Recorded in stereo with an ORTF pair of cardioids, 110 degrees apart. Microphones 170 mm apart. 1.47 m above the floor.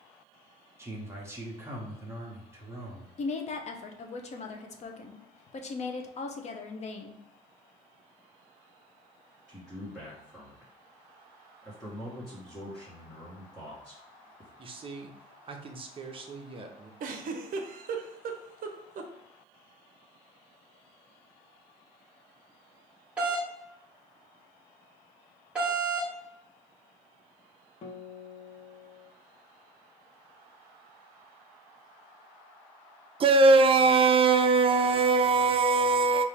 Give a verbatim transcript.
She invites you to come with an army to Rome. He made that effort of which her mother had spoken, but she made it altogether in vain. She drew back from it, after a moment's absorption in her own thoughts. You see, I can scarcely yet. Go!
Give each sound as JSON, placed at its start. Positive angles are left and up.
{"t": 0.8, "sound": "a man speaking", "azimuth_deg": -15, "distance_m": 1.2}
{"t": 3.2, "sound": "a woman speaking", "azimuth_deg": 45, "distance_m": 0.8}
{"t": 9.5, "sound": "a man speaking", "azimuth_deg": 5, "distance_m": 1.4}
{"t": 14.6, "sound": "a man speaking", "azimuth_deg": -30, "distance_m": 0.9}
{"t": 17.0, "sound": "a giggle", "azimuth_deg": -55, "distance_m": 0.8}
{"t": 23.2, "sound": "a doorbell", "azimuth_deg": -5, "distance_m": 1.7}
{"t": 27.8, "sound": "a guitar", "azimuth_deg": 40, "distance_m": 1.1}
{"t": 33.2, "sound": "a shout", "azimuth_deg": -30, "distance_m": 0.5}